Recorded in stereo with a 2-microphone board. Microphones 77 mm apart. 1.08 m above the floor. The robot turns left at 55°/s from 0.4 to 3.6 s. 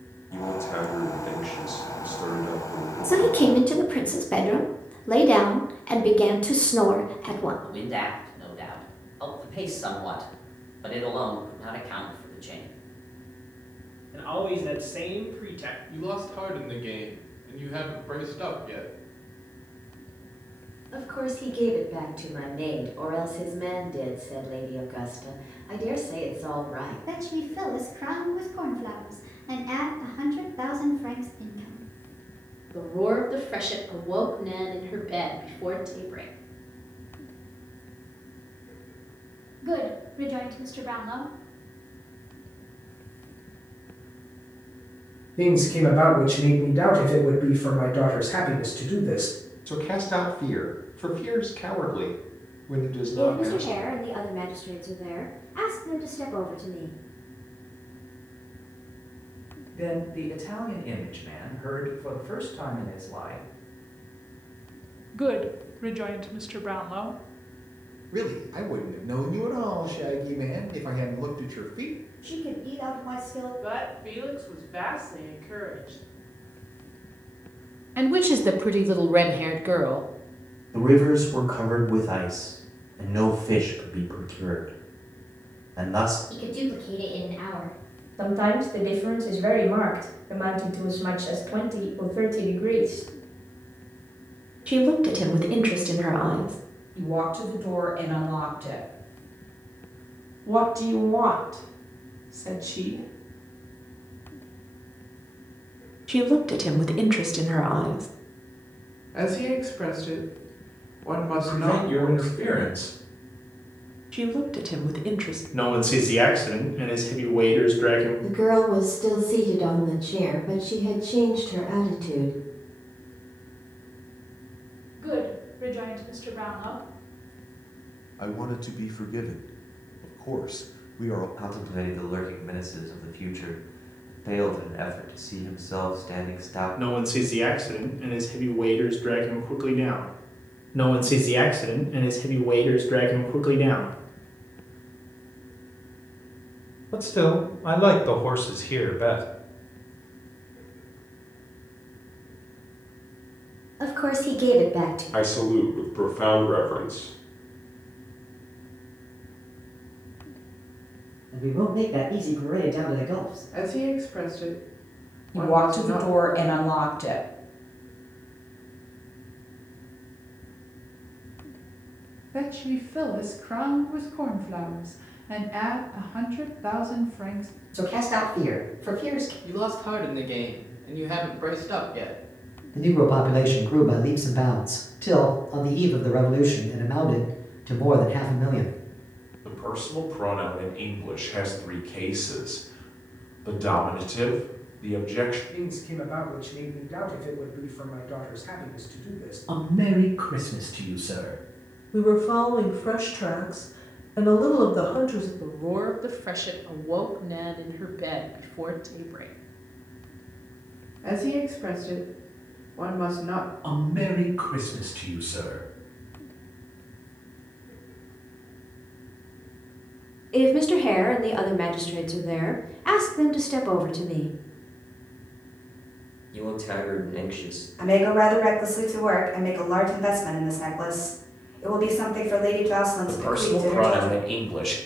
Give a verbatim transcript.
You looked haggard and anxious and started up. So he came into the prince's bedroom, lay down, and began to snore at once. The wind act, no doubt, helped the pace somewhat, but it alone could not account for the change. And always that same pretext. You lost heart in the game, and you haven't braced up yet. Of course he gave it back to my maid, or else his man did, said Lady Augusta. I dare say it's all right. Fetch me Phyllis crowned with cornflowers, and add a hundred thousand francs income. The roar of the freshet awoke Nan in her bed before daybreak. Good, rejoined Mister Brownlow. Things came about which made me doubt if it would be for my daughter's happiness to do this. So cast out fear, for fear is cowardly, when it does not. If Mister Hare and the other magistrates are there, ask them to step over to me. Then the Italian image man heard for the first time in his life. Good, rejoined Mister Brownlow. Really, I wouldn't have known you at all, Shaggy Man, if I hadn't looked at your feet. She could eat out of my skill. But Felix was vastly encouraged. And which is the pretty little red-haired girl? The rivers were covered with ice, and no fish could be procured. And thus... You could duplicate it in an hour. Sometimes the difference is very marked, amounting to as much as twenty or thirty degrees. She looked at him with interest in her eyes. He walked to the door and unlocked it. What do you want? Said she. She looked at him with interest in her eyes. As he expressed it, one must not your interference. She looked at him with interest. No one sees the accident, and his heavy waiters drag him. The girl was still seated on the chair, but she had changed her attitude. Good, rejoined Mister Brownlow. I wanted to be forgiven. Of course, we are contemplating the lurking menaces of the future. Failed in an effort to see himself standing stout. No one sees the accident, and his heavy waiters drag him quickly down. No one sees the accident, and his heavy waiters drag him quickly down. But still, I like the horses here better. Of course he gave it back to me. I salute with profound reverence. And we won't make that easy parade down to the gulfs. As he expressed it, he walked to the door and unlocked it. Fetch ye Phyllis crowned with cornflowers, and add a hundred thousand francs. So cast out fear, for fears... You lost heart in the game, and you haven't braced up yet. The Negro population grew by leaps and bounds, till, on the eve of the Revolution, it amounted to more than half a million. The personal pronoun in English has three cases. The dominative, the objection... Things came about which made me doubt if it would be for my daughter's happiness to do this. A Merry Christmas to you, sir. We were following fresh tracks, and a little of the hunters... The roar of the freshet awoke Nan in her bed before daybreak. As he expressed it, one must not... A Merry Christmas to you, sir. If Mister Hare and the other magistrates are there, ask them to step over to me. You look haggard and anxious. I may go rather recklessly to work and make a large investment in this necklace. It will be something for Lady Jocelyn to bequeath to her children. Personal pronoun in English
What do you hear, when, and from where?
0.3 s a man speaking: 60° left, 0.7 m; by 3.7 s 115° right, 0.7 m
3.0 s a woman speaking: 55° left, 0.6 m; by 7.5 s 25° left, 0.6 m
7.6 s a man speaking: 5° left (ahead or behind), 1.7 m
14.1 s a man speaking: 25° right (ahead or behind), 1.1 m
15.9 s a man speaking: 15° right (ahead or behind), 1.3 m
20.9 s a woman speaking: 20° right (ahead or behind), 1.0 m
27.1 s a woman speaking: 50° right (ahead or behind), 1.2 m
32.7 s a woman speaking: 10° right (ahead or behind), 0.9 m
39.6 s a woman speaking: 70° right (ahead or behind), 1.3 m
45.4 s a man speaking: 25° left (ahead or behind), 1.8 m
49.7 s a man speaking: 20° left (ahead or behind), 0.9 m
53.2 s a woman speaking: 30° left (ahead or behind), 1.5 m
59.7 s a man speaking: 25° left (ahead or behind), 2.5 m
65.1 s a woman speaking: 10° right (ahead or behind), 0.5 m
68.1 s a man speaking: 65° right (ahead or behind), 0.8 m
72.2 s a woman speaking: 25° right (ahead or behind), 1.0 m
73.6 s a woman speaking: 10° right (ahead or behind), 2 m
78.0 s a woman speaking: 30° right (ahead or behind), 0.5 m
80.7 s a man speaking: 55° right (ahead or behind), 1.3 m
86.3 s a woman speaking: 15° left (ahead or behind), 1.1 m
88.2 s a woman speaking: 45° right (ahead or behind), 1.5 m
94.7 s a woman speaking: 15° right (ahead or behind), 0.9 m
97.0 s a woman speaking: 30° right (ahead or behind), 2 m
100.5 s a woman speaking: 55° right (ahead or behind), 1.5 m
106.1 s a woman speaking: 5° right (ahead or behind), 0.7 m
109.1 s a woman speaking: centre (ahead or behind), 1.2 m
111.3 s a man speaking: 20° left (ahead or behind), 2.5 m
114.1 s a woman speaking: 10° right (ahead or behind), 0.6 m
115.5 s a man speaking: 10° left (ahead or behind), 1.0 m
118.2 s a woman speaking: 10° left (ahead or behind), 1.0 m
125.0 s a woman speaking: 55° right (ahead or behind), 1.4 m
128.2 s a man speaking: 65° left (ahead or behind), 0.5 m
131.4 s a man speaking: 40° left (ahead or behind), 0.8 m
136.8 s a man speaking: 10° right (ahead or behind), 0.9 m
140.7 s a man speaking: 25° left (ahead or behind), 0.5 m
146.9 s a man speaking: 35° left (ahead or behind), 0.7 m
153.8 s a woman speaking: 40° right (ahead or behind), 0.9 m
155.1 s a man speaking: 25° left (ahead or behind), 1.5 m
161.3 s a man speaking: 75° right (ahead or behind), 0.8 m
163.5 s a woman speaking: 10° left (ahead or behind), 2 m
165.3 s a woman speaking: 40° left (ahead or behind), 0.9 m
172.3 s a woman speaking: 30° right (ahead or behind), 0.6 m
177.7 s a man speaking: 30° right (ahead or behind), 2 m
179.4 s a man speaking: 40° right (ahead or behind), 1.1 m
182.8 s a man speaking: 30° left (ahead or behind), 1.2 m
189.4 s a man speaking: 15° left (ahead or behind), 1.6 m
195.5 s a man speaking: 25° left (ahead or behind), 1.9 m
199.5 s a man speaking: 60° right (ahead or behind), 0.7 m
201.9 s a woman speaking: 40° left (ahead or behind), 0.7 m
205.4 s a woman speaking: 45° right (ahead or behind), 0.5 m
211.0 s a woman speaking: 35° right (ahead or behind), 1.3 m
213.6 s a man speaking: 20° right (ahead or behind), 2.5 m
220.3 s a woman speaking: 10° left (ahead or behind), 0.7 m
226.3 s a man speaking: 15° left (ahead or behind), 1.1 m
227.8 s a woman speaking: 5° left (ahead or behind), 2 m
233.1 s a man speaking: centre (ahead or behind), 1.1 m